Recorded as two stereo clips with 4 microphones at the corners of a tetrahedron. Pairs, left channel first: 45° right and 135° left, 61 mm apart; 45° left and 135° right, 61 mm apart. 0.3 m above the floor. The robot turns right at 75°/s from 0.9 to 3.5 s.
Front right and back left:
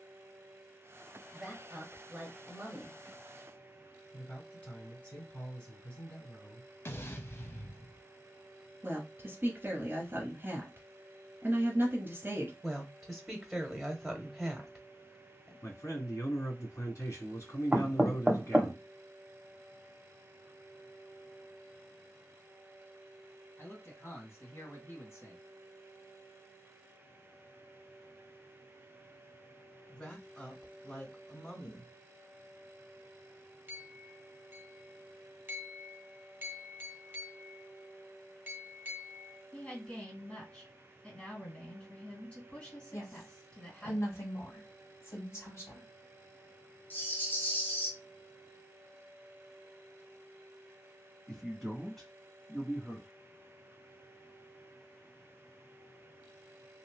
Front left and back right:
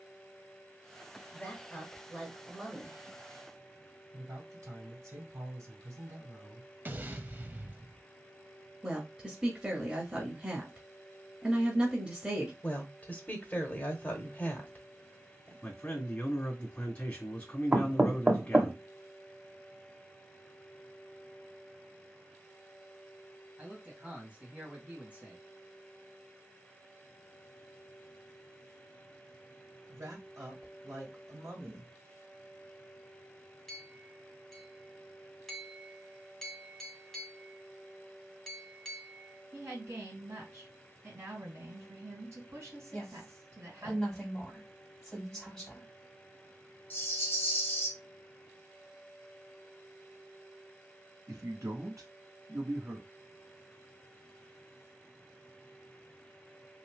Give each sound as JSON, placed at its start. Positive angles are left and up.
{"t": 1.3, "sound": "a woman speaking", "azimuth_deg": 70, "distance_m": 1.2}
{"t": 4.1, "sound": "a man speaking", "azimuth_deg": -110, "distance_m": 2.0}
{"t": 6.8, "sound": "an explosion", "azimuth_deg": -80, "distance_m": 0.6}
{"t": 8.8, "sound": "a woman speaking", "azimuth_deg": 155, "distance_m": 1.4}
{"t": 12.6, "sound": "a woman speaking", "azimuth_deg": 45, "distance_m": 1.0}
{"t": 15.6, "sound": "a man speaking", "azimuth_deg": -25, "distance_m": 2.0}
{"t": 17.7, "sound": "knocking", "azimuth_deg": -175, "distance_m": 0.6}
{"t": 23.6, "sound": "a man speaking", "azimuth_deg": -70, "distance_m": 2.0}
{"t": 29.9, "sound": "a woman speaking", "azimuth_deg": -105, "distance_m": 2.5}
{"t": 33.7, "sound": "a clink", "azimuth_deg": 130, "distance_m": 1.0}
{"t": 39.5, "sound": "a woman speaking", "azimuth_deg": -110, "distance_m": 2.5}
{"t": 42.9, "sound": "a woman speaking", "azimuth_deg": -35, "distance_m": 2.5}
{"t": 46.9, "sound": "a rattle", "azimuth_deg": 0, "distance_m": 1.4}
{"t": 51.3, "sound": "a man speaking", "azimuth_deg": -125, "distance_m": 1.9}